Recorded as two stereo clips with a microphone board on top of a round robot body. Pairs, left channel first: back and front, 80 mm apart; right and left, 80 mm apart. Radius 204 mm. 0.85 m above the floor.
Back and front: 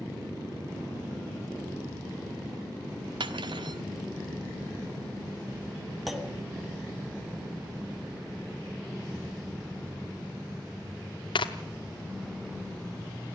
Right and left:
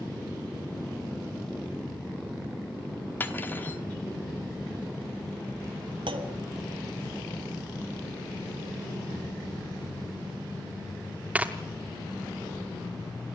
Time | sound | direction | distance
3.2 | cutlery clinking | 20° right | 1.1 m
6.1 | a clunk | 90° left | 1.7 m
11.3 | tearing paper | 165° left | 0.7 m